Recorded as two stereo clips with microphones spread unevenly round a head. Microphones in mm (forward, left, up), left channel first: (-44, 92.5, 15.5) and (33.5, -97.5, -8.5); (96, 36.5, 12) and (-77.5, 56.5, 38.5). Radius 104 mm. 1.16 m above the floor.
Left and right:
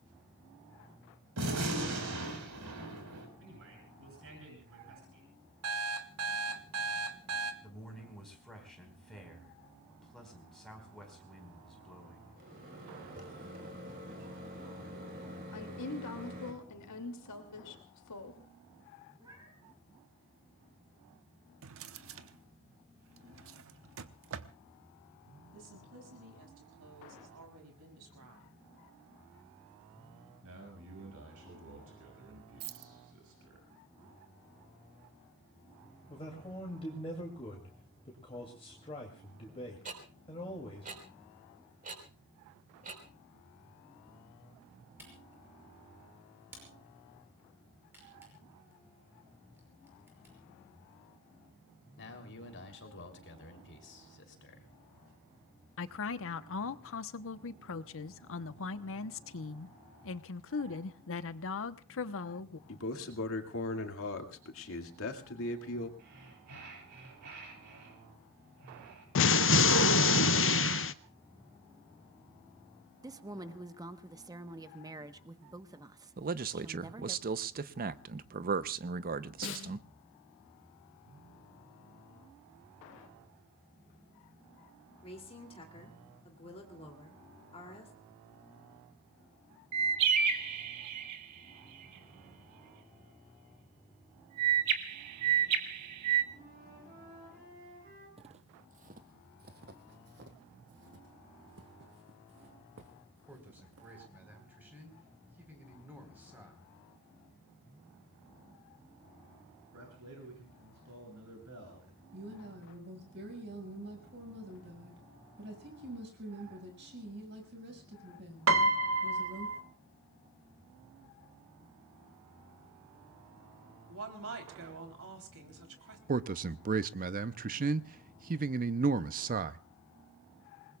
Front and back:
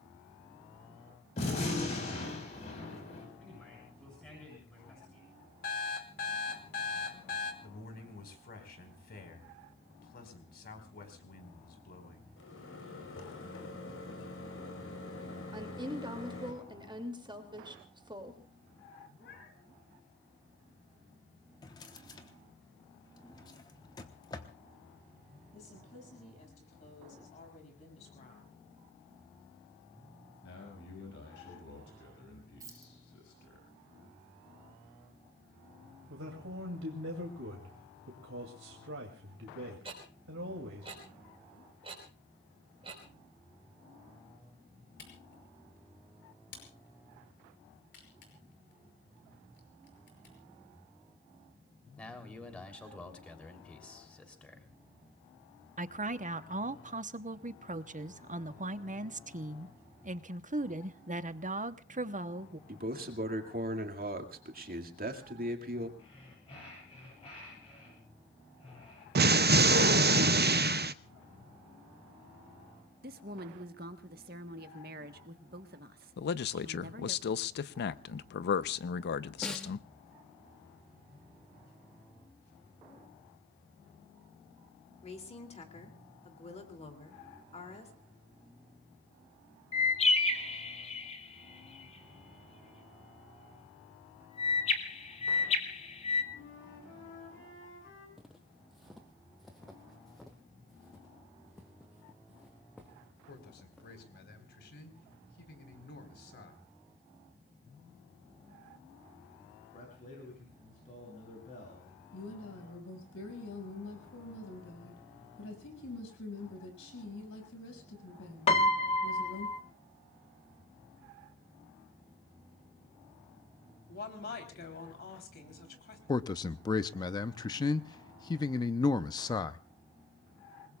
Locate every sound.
1.4 s a gunshot: 65° right, 5 m
3.4 s a man speaking: 90° right, 8.5 m
5.6 s an alarm clock: 60° right, 1.7 m
7.6 s a man speaking: 25° left, 5 m
12.4 s a microwave: 20° right, 5 m
15.5 s a woman speaking: 105° left, 2.5 m
19.2 s a cat meowing: 5° left, 8.5 m
21.6 s a drawer: 80° right, 0.9 m
25.5 s a woman speaking: 65° right, 6.5 m
30.4 s a man speaking: 45° right, 6.5 m
32.6 s keys jangling: 115° right, 0.7 m
36.1 s a man speaking: straight behind, 2.5 m
39.9 s ticking: 120° right, 4.5 m
45.0 s a camera shutter: 15° left, 6 m
52.0 s a man speaking: 75° left, 3.5 m
55.8 s a woman speaking: 130° left, 0.9 m
62.7 s a man speaking: 135° left, 2.5 m
66.0 s breathing: 75° right, 6.5 m
69.2 s an explosion: 140° left, 0.5 m
73.0 s a woman speaking: 140° right, 1.1 m
76.2 s a man speaking: 25° right, 0.7 m
79.4 s a snare drum: 80° left, 1.7 m
85.0 s a woman speaking: 45° left, 3 m
89.7 s a bird: 70° right, 1.2 m
96.3 s a flute: 20° right, 8 m
98.2 s footsteps: 115° right, 1.3 m; by 104.0 s 95° right, 4 m
103.3 s a man speaking: 15° left, 4 m
109.7 s a man speaking: 60° right, 8.5 m
112.1 s a woman speaking: 30° right, 6 m
118.5 s a piano: 60° right, 1.1 m
123.9 s a woman speaking: 45° right, 3.5 m
126.1 s a man speaking: 55° right, 0.6 m